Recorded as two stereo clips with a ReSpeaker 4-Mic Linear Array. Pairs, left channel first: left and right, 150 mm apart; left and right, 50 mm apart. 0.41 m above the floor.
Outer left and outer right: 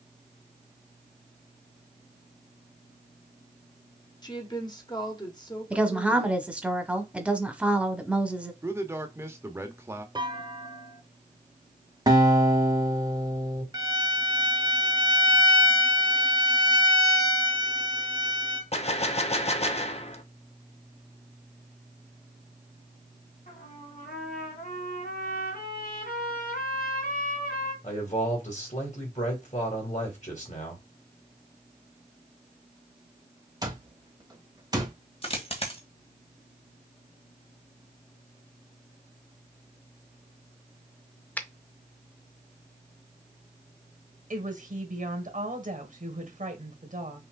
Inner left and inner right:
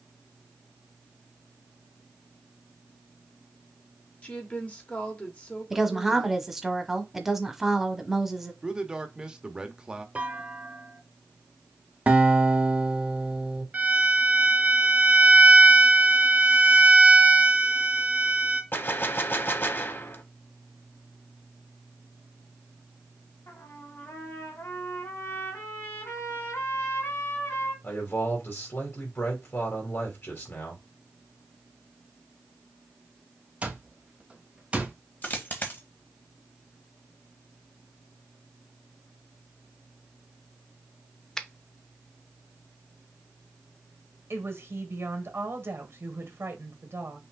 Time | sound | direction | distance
4.2 | a woman speaking | 30° left (ahead or behind) | 1.2 m
5.7 | a woman speaking | 10° right (ahead or behind) | 1.0 m
8.6 | a man speaking | 15° right (ahead or behind) | 0.7 m
10.2 | a clunk | 30° right (ahead or behind) | 0.6 m
12.1 | a guitar | 25° right (ahead or behind) | 1.2 m
13.7 | a violin | 30° right (ahead or behind) | 1.4 m
18.7 | a gunshot | 45° left (ahead or behind) | 0.5 m
23.5 | a trumpet | 75° left (ahead or behind) | 2 m
27.8 | a man speaking | 55° left (ahead or behind) | 2.5 m
33.6 | an alarm clock | 25° right (ahead or behind) | 1.2 m
35.2 | a dropped coin | 40° left (ahead or behind) | 1.2 m
41.4 | a finger snap | 10° left (ahead or behind) | 0.5 m
44.3 | a woman speaking | 60° right (ahead or behind) | 1.6 m